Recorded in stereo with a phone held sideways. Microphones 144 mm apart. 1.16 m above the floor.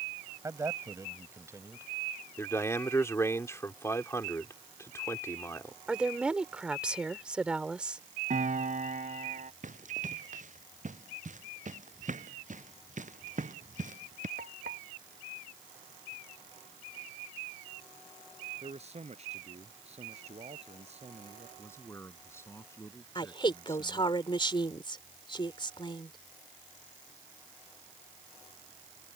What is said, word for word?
How'd that put it? He continued. Their diameters range from five hundred to twenty miles. Are there many crabs here? Said Alice. There was so much to do, so much to alter, and so many was aware of the soft little... I hate those horrid machines, she exclaimed.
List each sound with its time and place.
0.4 s a man speaking: 20° right (ahead or behind)
2.4 s a man speaking: 20° left (ahead or behind)
5.9 s a woman speaking: 5° right (ahead or behind)
8.3 s a piano: 70° right (ahead or behind)
9.6 s running footsteps: 60° right (ahead or behind)
14.4 s frying: 85° right
18.6 s a man speaking: 50° right (ahead or behind)
21.6 s a man speaking: 15° left (ahead or behind)
23.1 s a woman speaking: 35° left (ahead or behind)